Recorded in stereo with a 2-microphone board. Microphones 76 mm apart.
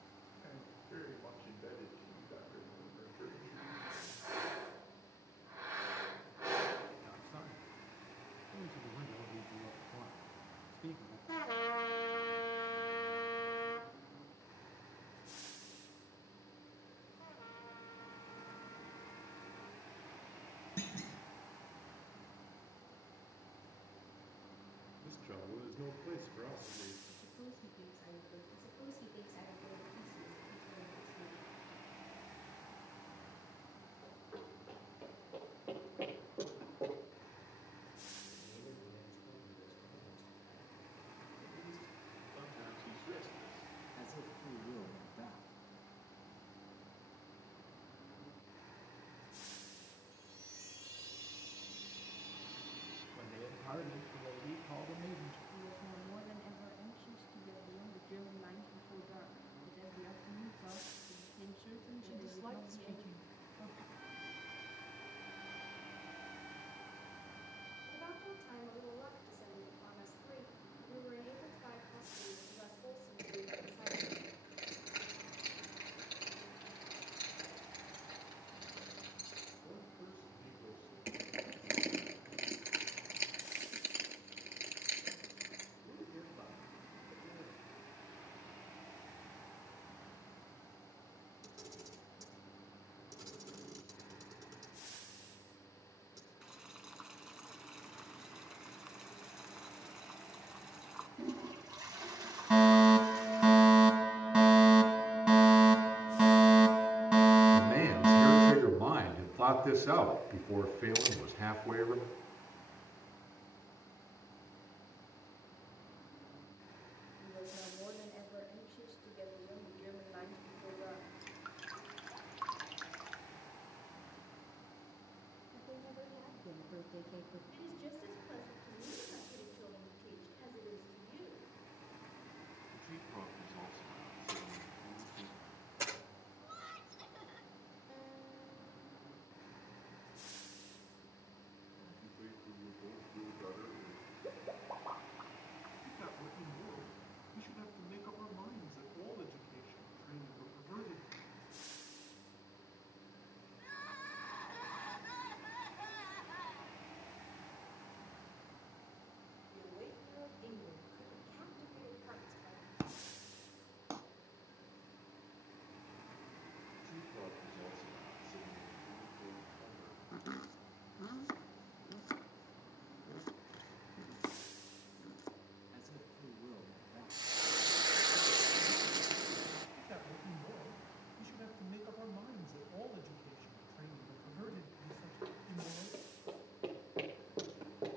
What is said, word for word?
and very much embedded in that rhythm for thirty-two years. Outside. Going to the window leads you up the front. Speaking of this trouble is no place for us, Lee. Suppose he thinks I would go. Suppose he thinks I would go to pieces if he turned against me. At least, sometimes he's restless. As if free will meant that. When they had parted, the lady called a maiden. He was now more than ever anxious to get beyond the German lines before dark, but as the afternoon passed, he became certain she disliked speaking. About that time, a little luck descended upon us three. We were enabled to buy custody, and thus wholesome food from the settlement. One person Negro sleeping. What is your thought? The war. The man's hair-trigger mind had thought this out before Phelan was halfway around. He was now more than ever anxious to get beyond the German lines before dark. But they never had been a birthday cake with. It is just as pleasant for me to have pretty children to teach as it is to you. The tree frog was also out, sitting on a cool tree. What? Don't you think we would both feel better if... With that working world, we should have to make up our minds that all education and training were perverted. The awakener of England could have captivated hearts by... The tree frog was also out, sitting in a cool damp corner. As if free will meant that. With that working world, we should have to make up our minds that all education and training were perverted and such immoral.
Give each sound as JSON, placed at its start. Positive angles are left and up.
{"t": 0.4, "sound": "a man speaking", "side_deg": 25, "distance_m": 6.5}
{"t": 3.6, "sound": "breathing", "side_deg": -40, "distance_m": 2.0}
{"t": 7.0, "sound": "a man speaking", "side_deg": -25, "distance_m": 1.2}
{"t": 11.3, "sound": "a trumpet", "side_deg": 65, "distance_m": 1.2}
{"t": 17.2, "sound": "a trumpet", "side_deg": 85, "distance_m": 1.6}
{"t": 20.8, "sound": "a clunk", "side_deg": 30, "distance_m": 1.7}
{"t": 25.0, "sound": "a man speaking", "side_deg": -30, "distance_m": 3.0}
{"t": 27.1, "sound": "a woman speaking", "side_deg": 20, "distance_m": 2.5}
{"t": 28.5, "sound": "a woman speaking", "side_deg": 30, "distance_m": 7.5}
{"t": 34.0, "sound": "running footsteps", "side_deg": -5, "distance_m": 7.0}
{"t": 38.3, "sound": "a man speaking", "side_deg": 50, "distance_m": 5.5}
{"t": 42.3, "sound": "a man speaking", "side_deg": -75, "distance_m": 4.5}
{"t": 44.0, "sound": "a man speaking", "side_deg": 30, "distance_m": 2.5}
{"t": 50.1, "sound": "a chime", "side_deg": -50, "distance_m": 3.0}
{"t": 53.1, "sound": "a man speaking", "side_deg": -15, "distance_m": 1.2}
{"t": 55.5, "sound": "a woman speaking", "side_deg": -15, "distance_m": 1.4}
{"t": 62.0, "sound": "a woman speaking", "side_deg": -5, "distance_m": 1.2}
{"t": 63.9, "sound": "a trumpet", "side_deg": 0, "distance_m": 1.1}
{"t": 67.9, "sound": "a woman speaking", "side_deg": 10, "distance_m": 5.0}
{"t": 73.2, "sound": "crushing", "side_deg": -90, "distance_m": 4.0}
{"t": 79.6, "sound": "a man speaking", "side_deg": -25, "distance_m": 5.0}
{"t": 81.1, "sound": "crushing", "side_deg": -30, "distance_m": 1.1}
{"t": 85.8, "sound": "a man speaking", "side_deg": -60, "distance_m": 3.0}
{"t": 91.4, "sound": "a camera shutter", "side_deg": -55, "distance_m": 3.0}
{"t": 96.4, "sound": "boiling", "side_deg": -10, "distance_m": 0.8}
{"t": 101.2, "sound": "a toilet flushing", "side_deg": -55, "distance_m": 2.0}
{"t": 102.5, "sound": "a fire alarm", "side_deg": -10, "distance_m": 2.0}
{"t": 107.5, "sound": "a man speaking", "side_deg": -40, "distance_m": 3.0}
{"t": 111.0, "sound": "a camera shutter", "side_deg": -80, "distance_m": 0.6}
{"t": 117.2, "sound": "a woman speaking", "side_deg": -5, "distance_m": 3.0}
{"t": 121.2, "sound": "dripping", "side_deg": -10, "distance_m": 0.7}
{"t": 125.5, "sound": "a woman speaking", "side_deg": -50, "distance_m": 1.5}
{"t": 127.5, "sound": "a woman speaking", "side_deg": 0, "distance_m": 4.5}
{"t": 132.7, "sound": "a man speaking", "side_deg": -20, "distance_m": 1.0}
{"t": 134.3, "sound": "a splash", "side_deg": -40, "distance_m": 8.0}
{"t": 136.4, "sound": "laughter", "side_deg": -10, "distance_m": 1.0}
{"t": 137.9, "sound": "a guitar", "side_deg": -15, "distance_m": 1.1}
{"t": 141.8, "sound": "a man speaking", "side_deg": -45, "distance_m": 5.0}
{"t": 144.2, "sound": "a pop", "side_deg": -35, "distance_m": 1.4}
{"t": 145.8, "sound": "a man speaking", "side_deg": 25, "distance_m": 1.6}
{"t": 151.1, "sound": "a finger snap", "side_deg": 35, "distance_m": 4.5}
{"t": 153.6, "sound": "crying", "side_deg": 20, "distance_m": 1.1}
{"t": 159.5, "sound": "a woman speaking", "side_deg": -50, "distance_m": 7.0}
{"t": 162.8, "sound": "an explosion", "side_deg": -40, "distance_m": 0.6}
{"t": 166.8, "sound": "a man speaking", "side_deg": -65, "distance_m": 4.0}
{"t": 170.1, "sound": "chopping", "side_deg": 60, "distance_m": 0.6}
{"t": 175.7, "sound": "a man speaking", "side_deg": -55, "distance_m": 2.0}
{"t": 177.1, "sound": "frying", "side_deg": -70, "distance_m": 0.6}
{"t": 179.8, "sound": "a man speaking", "side_deg": -50, "distance_m": 3.5}
{"t": 184.9, "sound": "running footsteps", "side_deg": -80, "distance_m": 2.0}